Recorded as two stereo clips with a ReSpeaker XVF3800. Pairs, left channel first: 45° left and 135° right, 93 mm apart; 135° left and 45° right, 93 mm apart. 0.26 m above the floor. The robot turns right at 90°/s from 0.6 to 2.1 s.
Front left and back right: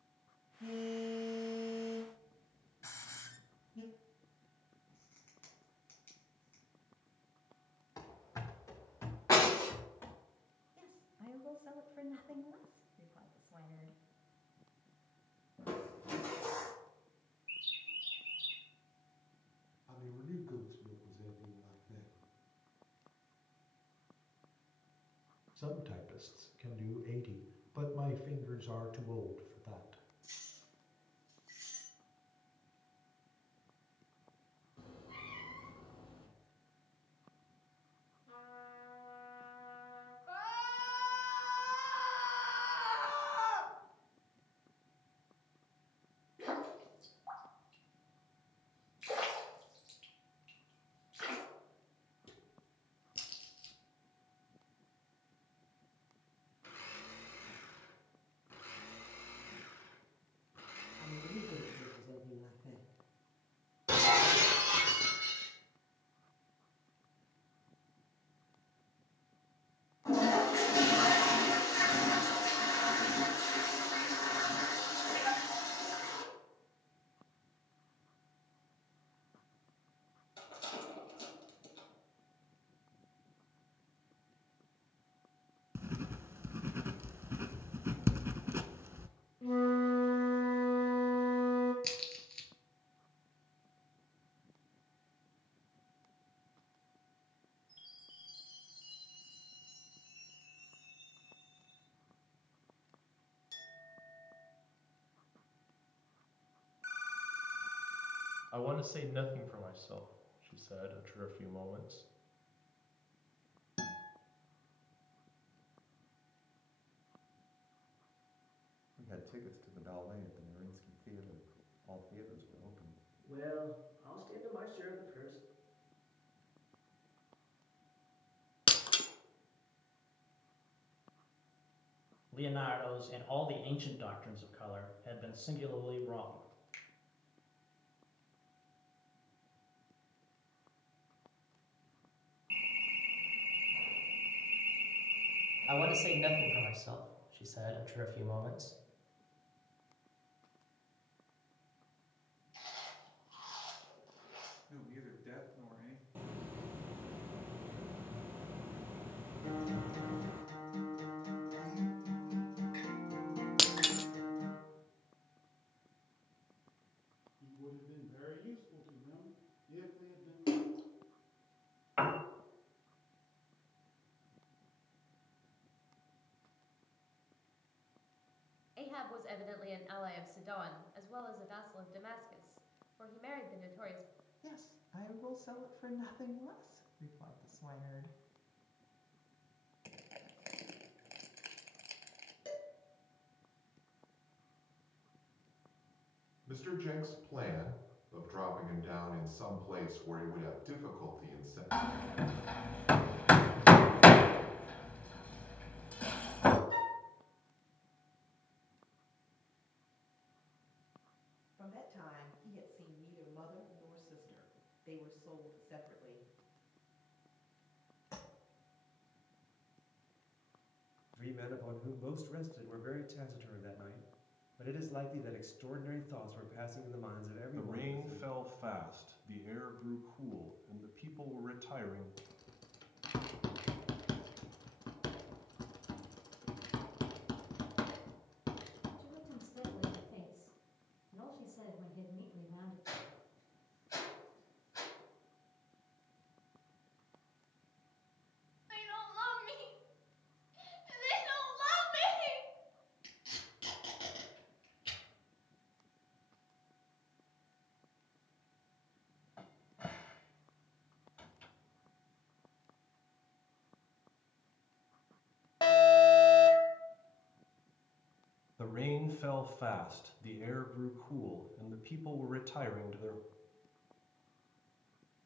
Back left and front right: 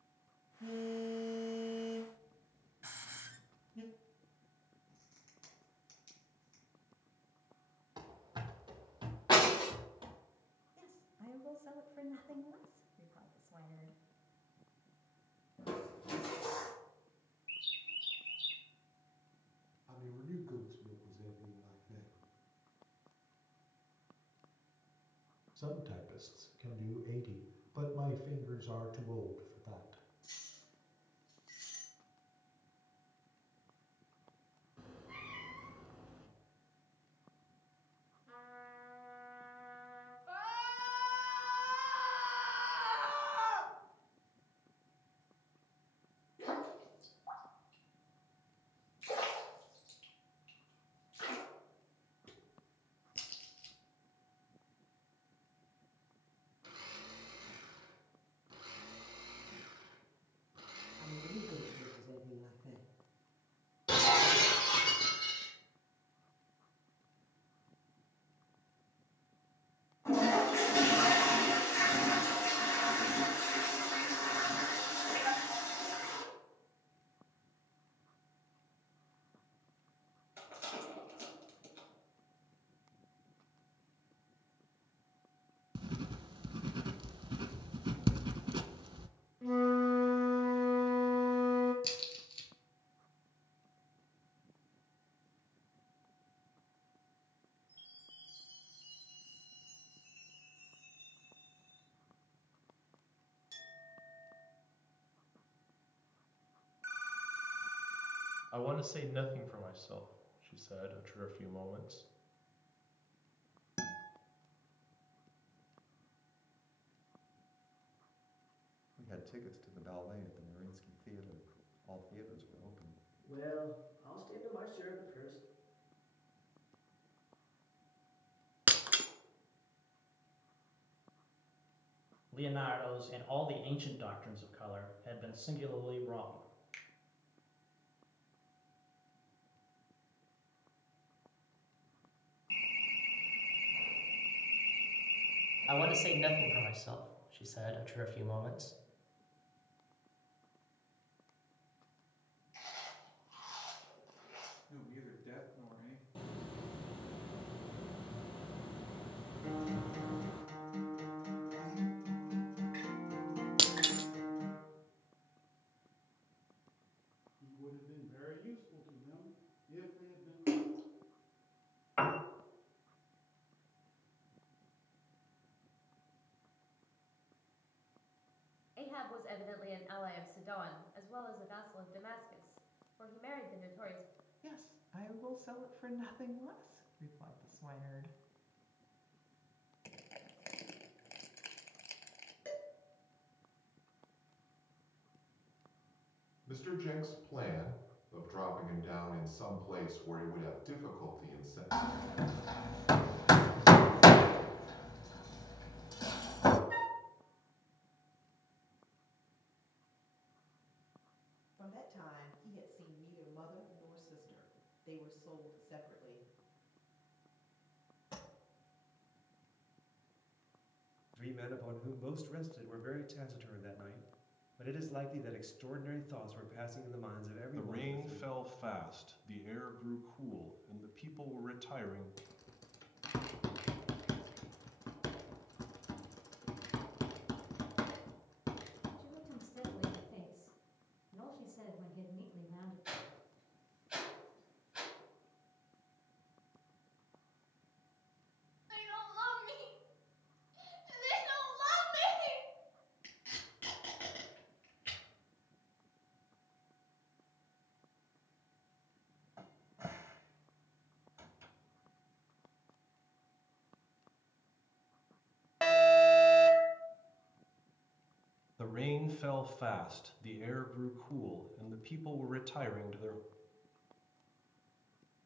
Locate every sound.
0.6 s a phone buzzing: 75° right, 4 m; by 3.8 s 60° left, 4 m
2.8 s a hiss: 5° left, 0.7 m
4.9 s a crack: 110° left, 3 m
8.0 s running footsteps: 5° right, 1.4 m; by 10.1 s 25° right, 2.5 m
9.3 s breaking glass: 95° left, 3 m
10.8 s a woman speaking: 75° right, 1.3 m
15.6 s crushing: 115° left, 2.5 m
17.5 s a bird: 170° left, 1.8 m
19.9 s a man speaking: straight ahead, 2 m
25.6 s a man speaking: 60° right, 1.9 m
30.2 s keys jangling: 170° left, 4 m
34.8 s a cat meowing: 30° left, 1.5 m
38.3 s a trumpet: 30° left, 1.8 m
40.3 s a shout: 10° left, 1.9 m
46.4 s a splash: 145° left, 4 m
52.3 s a crack: 60° left, 2 m
56.6 s a blender: 20° right, 1.1 m
61.0 s a man speaking: 5° right, 1.9 m
63.9 s breaking glass: 165° left, 3 m
70.0 s a toilet flushing: 85° left, 2 m
75.2 s a flute: 60° right, 0.6 m
80.4 s a rattle: 20° left, 3 m
85.8 s writing: 70° right, 0.5 m
89.4 s a flute: 50° left, 2 m
91.8 s a crack: 125° left, 1.8 m
97.7 s a chime: 70° left, 5 m
103.5 s a clink: straight ahead, 1.9 m
106.8 s a phone ringing: 90° right, 1.0 m
108.5 s a man speaking: 100° right, 0.9 m
113.8 s a guitar: 75° left, 0.8 m
119.0 s a man speaking: 145° right, 1.0 m
123.2 s a man speaking: 160° left, 4 m
128.7 s breaking glass: 25° left, 0.6 m
132.3 s a man speaking: straight ahead, 1.2 m
136.7 s a finger snap: 45° left, 1.5 m
142.5 s an alarm: 165° left, 1.3 m
145.7 s a man speaking: 140° right, 1.5 m
152.5 s chewing: 75° left, 3 m
154.7 s a man speaking: 130° left, 4.5 m
156.2 s a hiss: 155° left, 1.3 m
159.4 s a guitar: 25° left, 3.5 m
163.6 s breaking glass: 45° right, 0.5 m
167.4 s a man speaking: 75° left, 2.5 m
170.5 s a splash: 20° left, 1.6 m
172.0 s a piano: straight behind, 1.5 m
178.8 s a woman speaking: 140° left, 0.9 m
184.4 s a woman speaking: 25° left, 1.3 m
189.8 s crushing: straight behind, 0.6 m
192.4 s dishes clattering: 65° left, 3 m
196.5 s a man speaking: 165° left, 3.5 m
201.7 s hammering: 115° left, 0.6 m
206.7 s a flute: 25° left, 1.8 m
211.6 s a woman speaking: 115° left, 5 m
218.1 s tapping: 100° left, 5 m
221.2 s a man speaking: 55° left, 1.2 m
227.6 s a man speaking: 140° right, 1.0 m
232.2 s a rattle: 85° left, 0.8 m
239.0 s a woman speaking: 90° left, 4 m
242.8 s a whoosh: 30° left, 1.8 m
248.7 s crying: 25° right, 1.7 m
253.0 s tape being pulled: 65° left, 5 m
259.4 s a cupboard door: 20° right, 0.6 m
265.6 s an alarm: 55° left, 1.0 m
268.6 s a man speaking: 65° left, 0.9 m